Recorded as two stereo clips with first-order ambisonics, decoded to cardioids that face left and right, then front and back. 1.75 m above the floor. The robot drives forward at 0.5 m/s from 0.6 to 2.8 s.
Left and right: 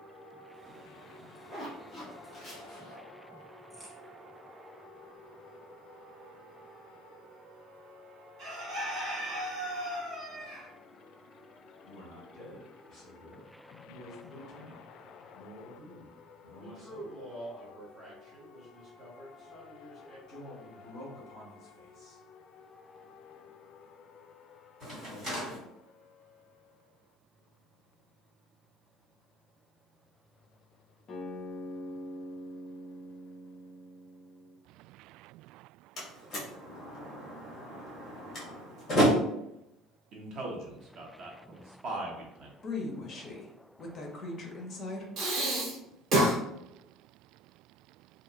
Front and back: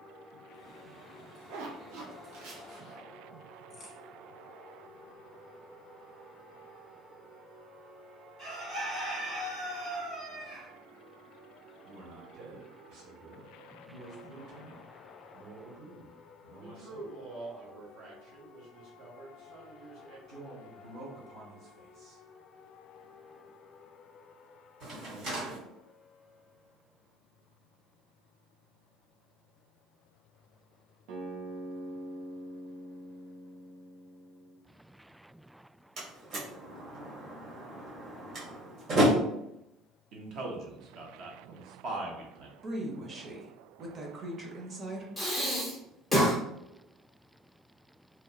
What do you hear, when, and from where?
1.5 s a zipper: 170° left, 0.8 m; by 3.0 s 175° left, 1.4 m
3.7 s a crack: 30° right, 0.9 m
8.4 s a bird: 125° right, 1.5 m
11.8 s a man speaking: 160° left, 1.8 m
16.6 s a man speaking: 160° right, 1.0 m
20.3 s a man speaking: 145° left, 1.7 m
24.8 s a crack: 160° right, 1.9 m
31.1 s a guitar: 150° left, 0.5 m
36.0 s a door slam: 150° left, 1.1 m
40.1 s a man speaking: 135° right, 0.7 m
42.6 s a woman speaking: 125° left, 0.5 m
45.2 s breathing: 80° right, 0.7 m